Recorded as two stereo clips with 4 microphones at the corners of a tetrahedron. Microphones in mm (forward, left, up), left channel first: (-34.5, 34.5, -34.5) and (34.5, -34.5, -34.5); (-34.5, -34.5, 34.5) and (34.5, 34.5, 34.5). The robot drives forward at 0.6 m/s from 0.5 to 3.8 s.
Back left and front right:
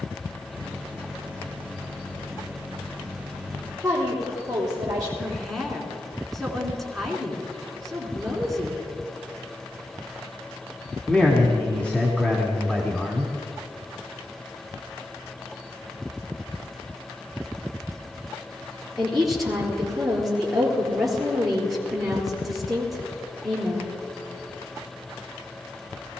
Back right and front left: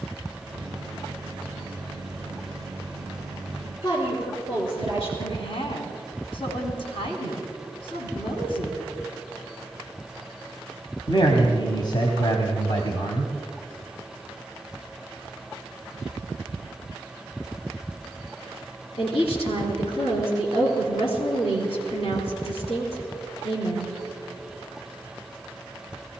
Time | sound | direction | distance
3.8 | a woman speaking | 130° right | 4 m
5.2 | a woman speaking | 140° right | 2.5 m
11.1 | a man speaking | 150° right | 1.5 m
19.0 | a woman speaking | 135° right | 4 m